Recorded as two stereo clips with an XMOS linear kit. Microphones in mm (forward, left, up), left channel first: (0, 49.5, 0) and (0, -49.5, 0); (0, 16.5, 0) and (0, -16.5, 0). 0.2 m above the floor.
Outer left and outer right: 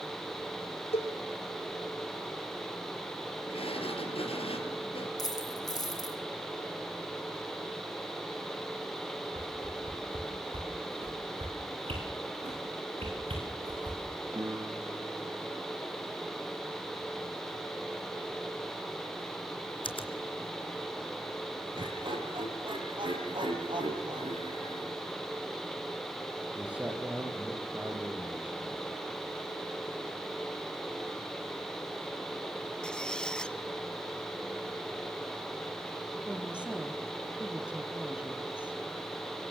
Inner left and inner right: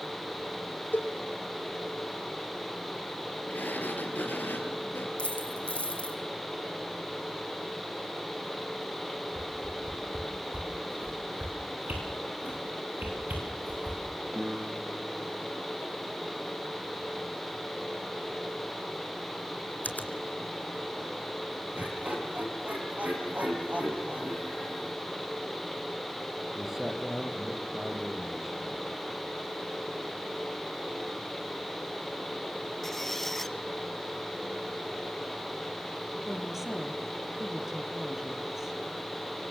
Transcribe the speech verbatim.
Sat down and looked five minutes. For himself, he would take one chance.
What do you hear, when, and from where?
0.9 s a cowbell: 80° left, 4 m
3.5 s a sliding door: 70° left (ahead or behind), 5 m
5.2 s a dropped coin: 40° left (ahead or behind), 3 m
9.3 s a whoosh: 70° right (ahead or behind), 8 m
14.3 s a piano: 35° right (ahead or behind), 0.9 m
19.8 s a finger snap: 60° left (ahead or behind), 2.5 m
21.8 s laughter: 55° right (ahead or behind), 7.5 m
26.6 s a man speaking: 15° right (ahead or behind), 6 m
32.8 s a squeak: 10° left (ahead or behind), 1.0 m
36.3 s a woman speaking: 10° right (ahead or behind), 4 m